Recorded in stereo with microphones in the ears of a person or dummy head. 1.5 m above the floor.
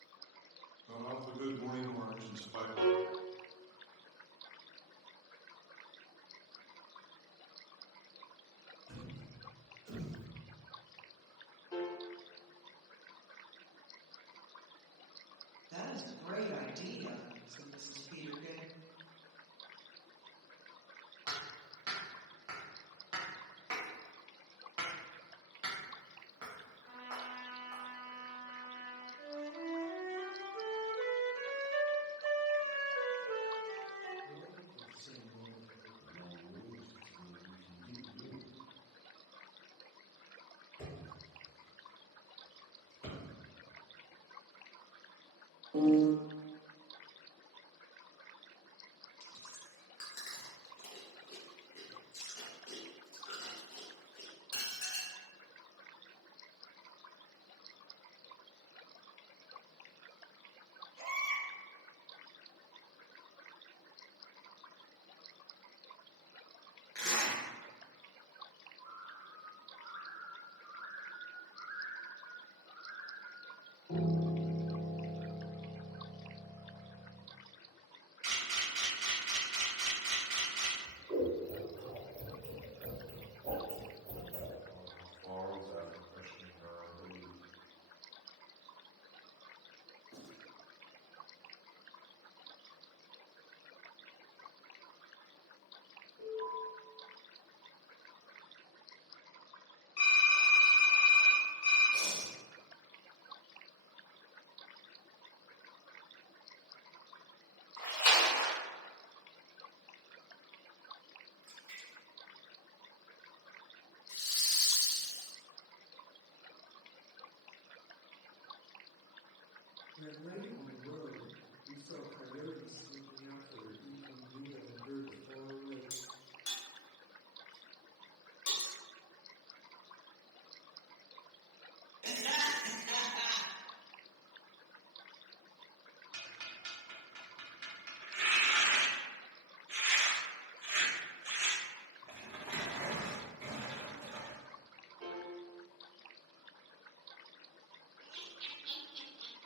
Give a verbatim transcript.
Well, the Good Morning Orange in spite of it. That is a great idea, said Missus Peterkin. That lady on the road, we saw coyotes sneaking out for their evening meal and heard the far away.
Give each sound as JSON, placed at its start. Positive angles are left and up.
{"t": 0.9, "sound": "a man speaking", "side_deg": -40, "distance_m": 1.0}
{"t": 2.8, "sound": "a piano", "side_deg": -60, "distance_m": 1.0}
{"t": 8.9, "sound": "a thud", "side_deg": -40, "distance_m": 1.2}
{"t": 11.7, "sound": "a piano", "side_deg": 20, "distance_m": 0.5}
{"t": 15.7, "sound": "a woman speaking", "side_deg": -80, "distance_m": 1.1}
{"t": 21.3, "sound": "hammering", "side_deg": -20, "distance_m": 0.8}
{"t": 26.9, "sound": "a trumpet", "side_deg": -45, "distance_m": 1.7}
{"t": 29.2, "sound": "a flute", "side_deg": -55, "distance_m": 0.5}
{"t": 34.2, "sound": "a man speaking", "side_deg": 60, "distance_m": 0.7}
{"t": 36.0, "sound": "a man speaking", "side_deg": 50, "distance_m": 1.4}
{"t": 40.8, "sound": "hammering", "side_deg": 40, "distance_m": 1.8}
{"t": 45.7, "sound": "a piano", "side_deg": -50, "distance_m": 0.6}
{"t": 49.2, "sound": "chewing", "side_deg": 40, "distance_m": 0.6}
{"t": 54.5, "sound": "dishes clattering", "side_deg": 65, "distance_m": 1.2}
{"t": 61.0, "sound": "a baby crying", "side_deg": -40, "distance_m": 2.0}
{"t": 67.0, "sound": "a zipper", "side_deg": 10, "distance_m": 0.6}
{"t": 68.8, "sound": "a bird", "side_deg": -30, "distance_m": 1.1}
{"t": 73.9, "sound": "a piano", "side_deg": 60, "distance_m": 0.9}
{"t": 78.2, "sound": "a camera shutter", "side_deg": -55, "distance_m": 1.3}
{"t": 80.8, "sound": "scissors", "side_deg": -20, "distance_m": 1.0}
{"t": 84.7, "sound": "a man speaking", "side_deg": -40, "distance_m": 1.4}
{"t": 90.1, "sound": "writing", "side_deg": 10, "distance_m": 1.2}
{"t": 96.2, "sound": "an alarm", "side_deg": 55, "distance_m": 1.1}
{"t": 100.0, "sound": "typing on a keyboard", "side_deg": 35, "distance_m": 1.6}
{"t": 101.9, "sound": "breathing", "side_deg": 30, "distance_m": 0.5}
{"t": 107.8, "sound": "a splash", "side_deg": 35, "distance_m": 1.3}
{"t": 111.4, "sound": "a splash", "side_deg": -40, "distance_m": 1.8}
{"t": 114.1, "sound": "a hiss", "side_deg": 40, "distance_m": 0.8}
{"t": 120.0, "sound": "a woman speaking", "side_deg": 65, "distance_m": 1.1}
{"t": 125.9, "sound": "a crack", "side_deg": 60, "distance_m": 0.9}
{"t": 132.0, "sound": "laughter", "side_deg": -75, "distance_m": 1.2}
{"t": 136.1, "sound": "ticking", "side_deg": -65, "distance_m": 0.7}
{"t": 138.0, "sound": "tearing paper", "side_deg": -25, "distance_m": 1.0}
{"t": 145.0, "sound": "a piano", "side_deg": -35, "distance_m": 1.3}
{"t": 148.0, "sound": "laughter", "side_deg": -70, "distance_m": 1.1}